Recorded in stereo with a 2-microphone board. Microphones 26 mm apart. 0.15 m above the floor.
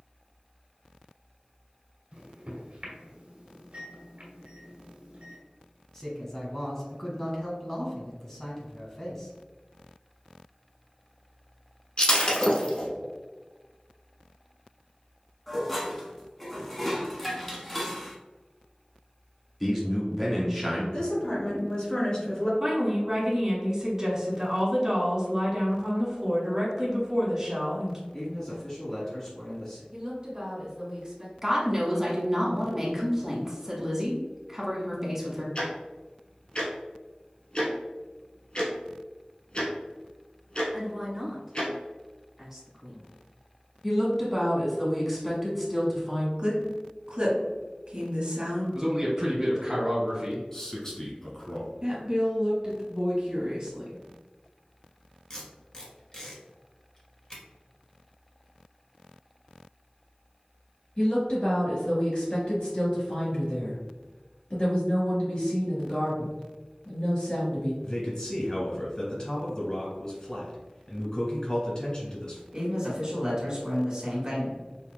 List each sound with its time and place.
2.1 s a microwave: 40° right (ahead or behind), 1.8 m
5.9 s a man speaking: 15° left (ahead or behind), 1.3 m
12.0 s breaking glass: 40° left (ahead or behind), 0.9 m
15.5 s dishes clattering: 5° left (ahead or behind), 0.8 m
19.6 s a man speaking: 10° left (ahead or behind), 1.3 m
20.9 s a woman speaking: 35° left (ahead or behind), 2.0 m
22.6 s a woman speaking: 15° right (ahead or behind), 1.3 m
28.1 s a man speaking: 20° left (ahead or behind), 1.2 m
29.9 s a woman speaking: 25° right (ahead or behind), 1.6 m
31.4 s a woman speaking: 10° right (ahead or behind), 1.0 m
35.5 s ticking: 40° left (ahead or behind), 1.3 m
40.7 s a woman speaking: centre (ahead or behind), 1.7 m
43.8 s a woman speaking: 5° left (ahead or behind), 1.0 m
46.4 s a woman speaking: 35° right (ahead or behind), 1.7 m
48.7 s a man speaking: 20° right (ahead or behind), 1.4 m
50.5 s a man speaking: 20° left (ahead or behind), 1.3 m
51.8 s a woman speaking: 30° right (ahead or behind), 1.5 m
55.3 s tape being pulled: 30° left (ahead or behind), 1.3 m
61.0 s a woman speaking: 45° left (ahead or behind), 1.7 m
67.8 s a man speaking: 30° left (ahead or behind), 1.4 m
72.5 s a man speaking: 25° right (ahead or behind), 1.7 m